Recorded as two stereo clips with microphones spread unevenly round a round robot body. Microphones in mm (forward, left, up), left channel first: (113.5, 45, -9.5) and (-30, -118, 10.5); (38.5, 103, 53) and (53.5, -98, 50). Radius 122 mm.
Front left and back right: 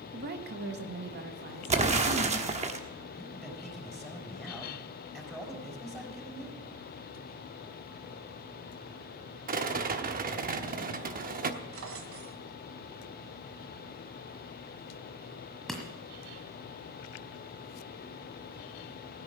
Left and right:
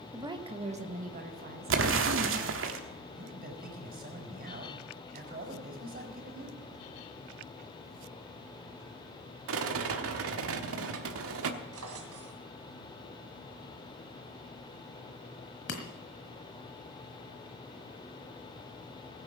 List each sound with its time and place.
0.1 s a woman speaking: 145° right, 1.1 m; by 2.6 s 95° right, 1.8 m
1.7 s an explosion: 70° right, 1.5 m
3.1 s a man speaking: 40° right, 5.5 m
9.5 s a rattle: 80° right, 1.1 m
11.7 s a drawer: 110° right, 2 m
15.7 s breaking glass: 140° left, 1.4 m